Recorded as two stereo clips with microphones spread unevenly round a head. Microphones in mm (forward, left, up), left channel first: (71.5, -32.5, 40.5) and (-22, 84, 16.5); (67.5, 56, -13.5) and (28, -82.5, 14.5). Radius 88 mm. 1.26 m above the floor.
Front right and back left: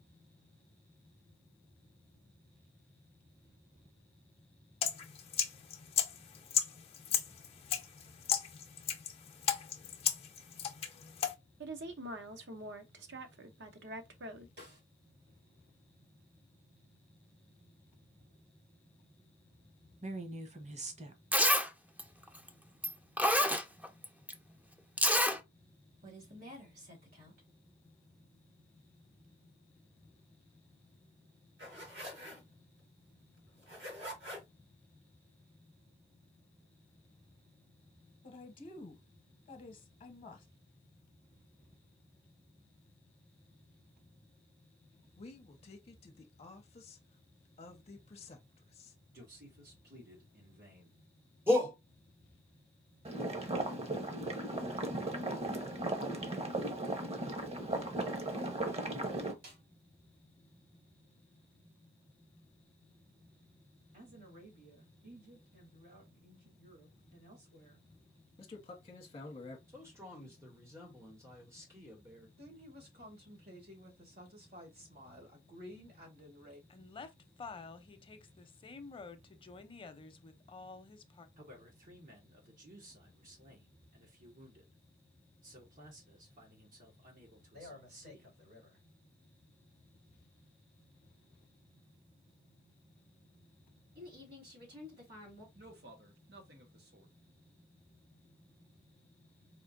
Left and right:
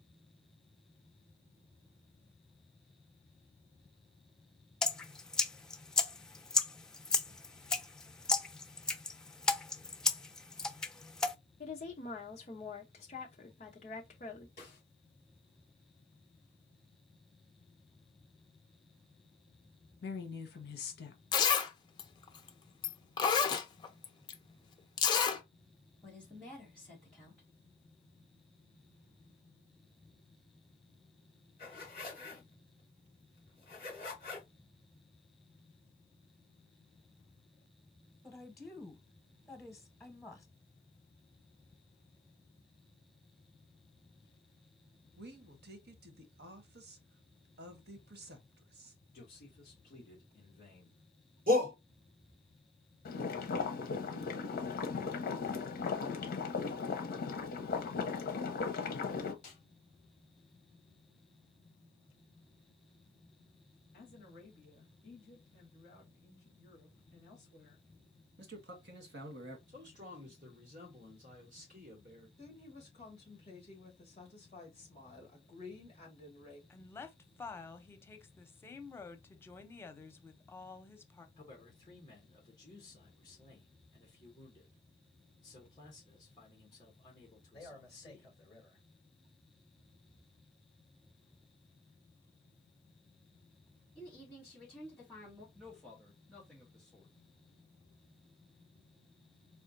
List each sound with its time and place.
4.8 s dripping: 20° right, 0.5 m
11.6 s a woman speaking: 130° left, 0.7 m
14.6 s a snare drum: 120° left, 3 m
20.0 s a woman speaking: 85° left, 1.0 m
21.3 s a zipper: 65° left, 0.5 m
26.0 s a woman speaking: 155° left, 2.5 m
31.6 s a zipper: 135° left, 2 m
38.2 s a woman speaking: 15° right, 0.8 m
45.2 s a woman speaking: 105° right, 0.9 m
49.1 s a man speaking: 120° left, 3 m
51.5 s a shout: 155° right, 1.3 m
53.0 s boiling: 85° left, 0.8 m
59.4 s a snare drum: 120° left, 1.8 m
63.9 s a woman speaking: 125° left, 2.5 m
68.4 s a man speaking: 110° right, 1.1 m
69.7 s a man speaking: 160° right, 1.3 m
72.4 s a woman speaking: 125° left, 1.8 m
76.7 s a woman speaking: 5° left, 0.6 m
81.4 s a man speaking: 135° left, 1.3 m
87.5 s a man speaking: 140° left, 3.5 m
94.0 s a woman speaking: 155° left, 2.5 m
95.5 s a man speaking: 160° left, 0.8 m